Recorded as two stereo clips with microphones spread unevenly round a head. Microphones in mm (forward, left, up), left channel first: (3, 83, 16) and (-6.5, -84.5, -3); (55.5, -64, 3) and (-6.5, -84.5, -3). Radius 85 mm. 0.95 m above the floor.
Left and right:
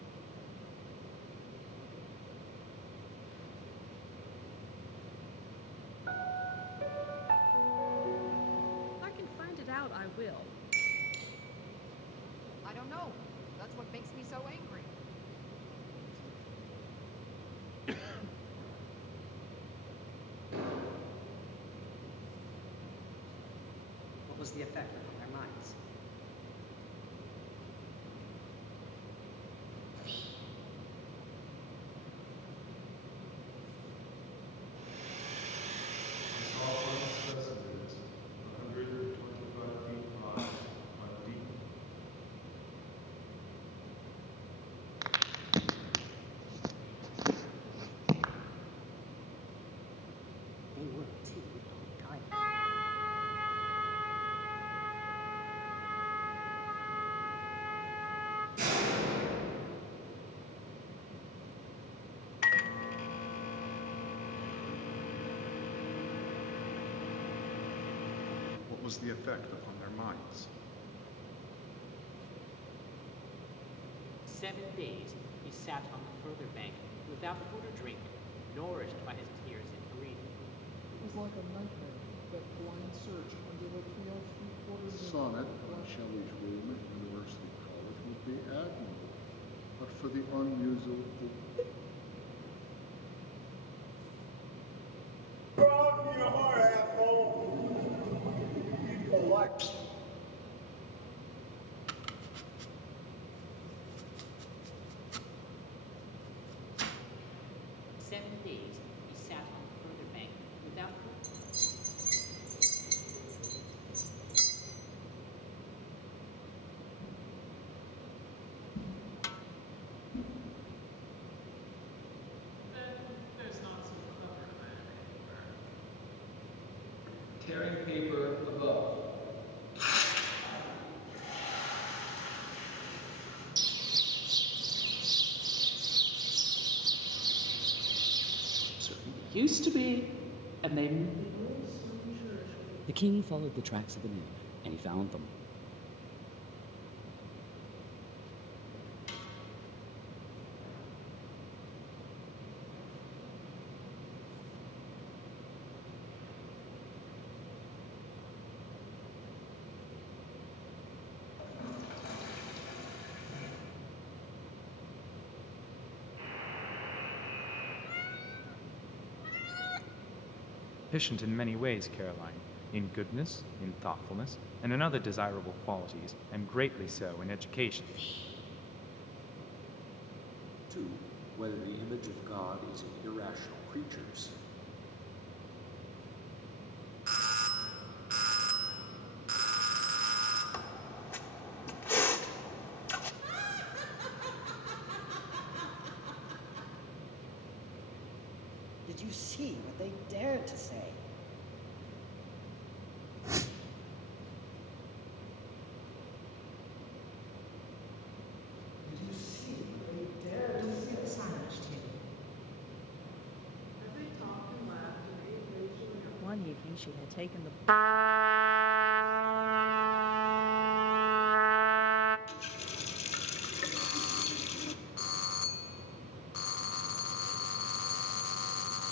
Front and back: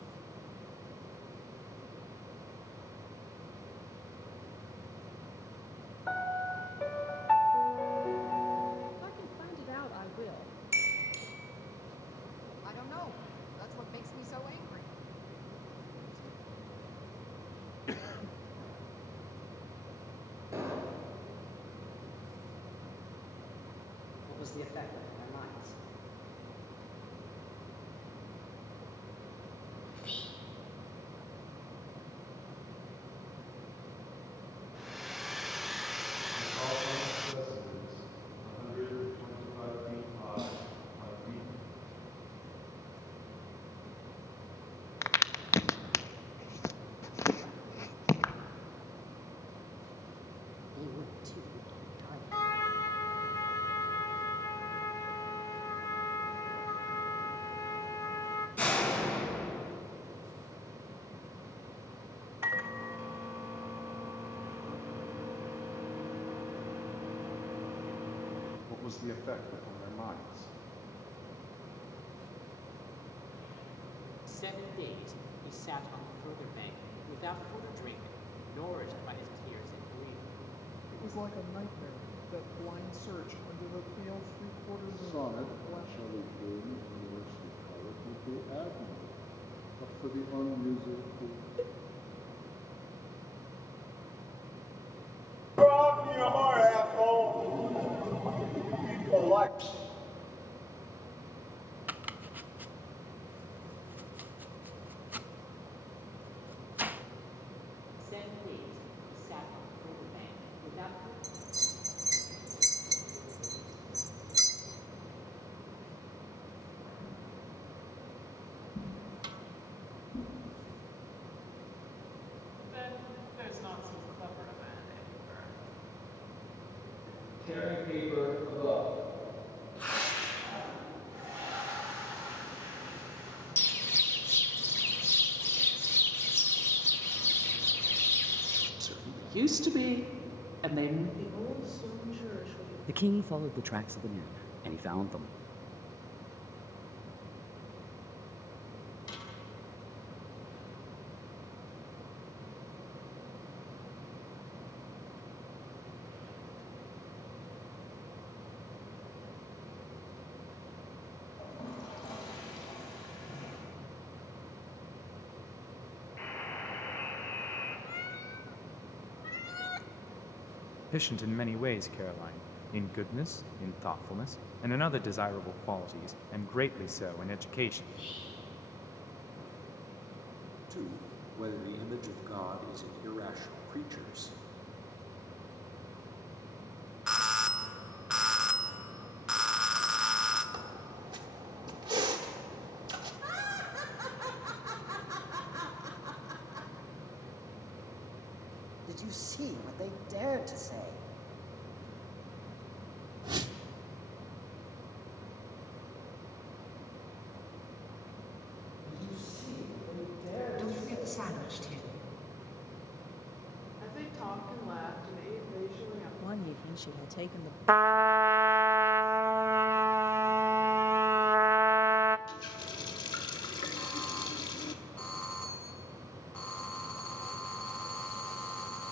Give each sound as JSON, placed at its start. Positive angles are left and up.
{"t": 6.1, "sound": "a piano", "azimuth_deg": -65, "distance_m": 3.0}
{"t": 9.0, "sound": "a woman speaking", "azimuth_deg": 55, "distance_m": 0.7}
{"t": 10.7, "sound": "a chime", "azimuth_deg": -115, "distance_m": 3.0}
{"t": 12.6, "sound": "a woman speaking", "azimuth_deg": -5, "distance_m": 1.7}
{"t": 17.9, "sound": "a cough", "azimuth_deg": -10, "distance_m": 1.1}
{"t": 20.5, "sound": "an explosion", "azimuth_deg": -125, "distance_m": 6.5}
{"t": 24.3, "sound": "a man speaking", "azimuth_deg": 50, "distance_m": 2.5}
{"t": 29.9, "sound": "whispering", "azimuth_deg": -50, "distance_m": 6.0}
{"t": 34.8, "sound": "a hair dryer", "azimuth_deg": -80, "distance_m": 1.0}
{"t": 36.3, "sound": "a man speaking", "azimuth_deg": 105, "distance_m": 8.5}
{"t": 40.4, "sound": "a snare drum", "azimuth_deg": 165, "distance_m": 3.0}
{"t": 45.0, "sound": "a crack", "azimuth_deg": -25, "distance_m": 0.9}
{"t": 50.7, "sound": "a man speaking", "azimuth_deg": -170, "distance_m": 1.9}
{"t": 52.3, "sound": "a trumpet", "azimuth_deg": -5, "distance_m": 1.5}
{"t": 58.6, "sound": "a door slam", "azimuth_deg": -50, "distance_m": 8.5}
{"t": 62.4, "sound": "a microwave", "azimuth_deg": 130, "distance_m": 0.9}
{"t": 68.7, "sound": "a man speaking", "azimuth_deg": 85, "distance_m": 1.7}
{"t": 74.3, "sound": "a man speaking", "azimuth_deg": 0, "distance_m": 2.5}
{"t": 80.9, "sound": "a woman speaking", "azimuth_deg": -30, "distance_m": 1.1}
{"t": 84.8, "sound": "a man speaking", "azimuth_deg": 80, "distance_m": 1.7}
{"t": 91.6, "sound": "a cowbell", "azimuth_deg": -165, "distance_m": 0.6}
{"t": 95.6, "sound": "a shout", "azimuth_deg": -90, "distance_m": 0.9}
{"t": 99.6, "sound": "a clunk", "azimuth_deg": 70, "distance_m": 2.5}
{"t": 101.9, "sound": "chopping", "azimuth_deg": -100, "distance_m": 0.9}
{"t": 108.0, "sound": "a man speaking", "azimuth_deg": 130, "distance_m": 3.0}
{"t": 111.2, "sound": "a bell", "azimuth_deg": -150, "distance_m": 0.9}
{"t": 117.0, "sound": "a whoosh", "azimuth_deg": 70, "distance_m": 10.0}
{"t": 119.2, "sound": "a snare drum", "azimuth_deg": 160, "distance_m": 0.6}
{"t": 122.6, "sound": "a woman speaking", "azimuth_deg": -110, "distance_m": 7.5}
{"t": 127.1, "sound": "tearing paper", "azimuth_deg": 100, "distance_m": 6.5}
{"t": 130.4, "sound": "a toilet flushing", "azimuth_deg": 140, "distance_m": 10.0}
{"t": 133.6, "sound": "a bird", "azimuth_deg": -30, "distance_m": 1.8}
{"t": 138.8, "sound": "a woman speaking", "azimuth_deg": -155, "distance_m": 1.9}
{"t": 141.2, "sound": "a woman speaking", "azimuth_deg": -70, "distance_m": 4.0}
{"t": 142.9, "sound": "a man speaking", "azimuth_deg": -130, "distance_m": 0.6}
{"t": 149.1, "sound": "a snare drum", "azimuth_deg": 40, "distance_m": 6.0}
{"t": 161.4, "sound": "a toilet flushing", "azimuth_deg": 55, "distance_m": 5.5}
{"t": 166.2, "sound": "a buzzer", "azimuth_deg": -30, "distance_m": 9.5}
{"t": 167.8, "sound": "a cat meowing", "azimuth_deg": 25, "distance_m": 0.7}
{"t": 170.9, "sound": "a man speaking", "azimuth_deg": 0, "distance_m": 0.6}
{"t": 177.8, "sound": "whispering", "azimuth_deg": 70, "distance_m": 9.5}
{"t": 180.7, "sound": "a man speaking", "azimuth_deg": -160, "distance_m": 2.0}
{"t": 187.1, "sound": "a doorbell", "azimuth_deg": -85, "distance_m": 2.0}
{"t": 190.5, "sound": "a squeak", "azimuth_deg": 165, "distance_m": 1.1}
{"t": 193.2, "sound": "laughter", "azimuth_deg": -140, "distance_m": 2.0}
{"t": 198.9, "sound": "a man speaking", "azimuth_deg": -140, "distance_m": 1.8}
{"t": 203.2, "sound": "a whoosh", "azimuth_deg": -170, "distance_m": 0.9}
{"t": 208.8, "sound": "a man speaking", "azimuth_deg": 65, "distance_m": 4.0}
{"t": 210.6, "sound": "a woman speaking", "azimuth_deg": -70, "distance_m": 9.0}
{"t": 213.8, "sound": "a woman speaking", "azimuth_deg": -70, "distance_m": 3.5}
{"t": 216.2, "sound": "a woman speaking", "azimuth_deg": 0, "distance_m": 0.5}
{"t": 217.7, "sound": "a trumpet", "azimuth_deg": -110, "distance_m": 0.6}
{"t": 222.3, "sound": "a running tap", "azimuth_deg": 30, "distance_m": 1.4}
{"t": 223.8, "sound": "a doorbell", "azimuth_deg": 100, "distance_m": 1.9}